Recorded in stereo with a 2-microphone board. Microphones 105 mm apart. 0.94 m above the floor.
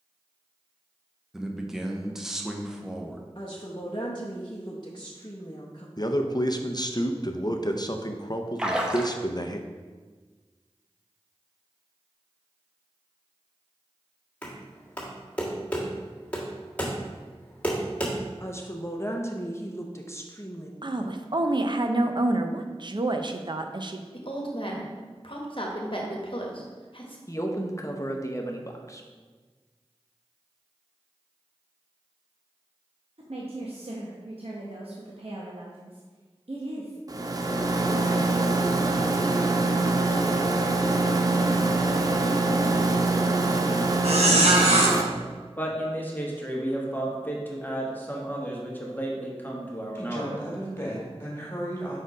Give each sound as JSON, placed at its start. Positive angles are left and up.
{"t": 1.3, "sound": "a man speaking", "side_deg": -5, "distance_m": 0.7}
{"t": 3.4, "sound": "a woman speaking", "side_deg": 45, "distance_m": 0.7}
{"t": 6.0, "sound": "a man speaking", "side_deg": 40, "distance_m": 0.5}
{"t": 8.6, "sound": "a splash", "side_deg": -10, "distance_m": 0.8}
{"t": 14.4, "sound": "knocking", "side_deg": 15, "distance_m": 1.6}
{"t": 18.4, "sound": "a woman speaking", "side_deg": 25, "distance_m": 0.6}
{"t": 20.8, "sound": "a woman speaking", "side_deg": -45, "distance_m": 0.5}
{"t": 24.1, "sound": "a woman speaking", "side_deg": 55, "distance_m": 1.1}
{"t": 27.3, "sound": "a man speaking", "side_deg": 30, "distance_m": 0.7}
{"t": 33.2, "sound": "a woman speaking", "side_deg": -65, "distance_m": 0.8}
{"t": 37.1, "sound": "a rattle", "side_deg": -35, "distance_m": 0.5}
{"t": 44.0, "sound": "a squeak", "side_deg": -75, "distance_m": 0.9}
{"t": 45.6, "sound": "a man speaking", "side_deg": 15, "distance_m": 1.1}
{"t": 50.0, "sound": "a woman speaking", "side_deg": 20, "distance_m": 2.0}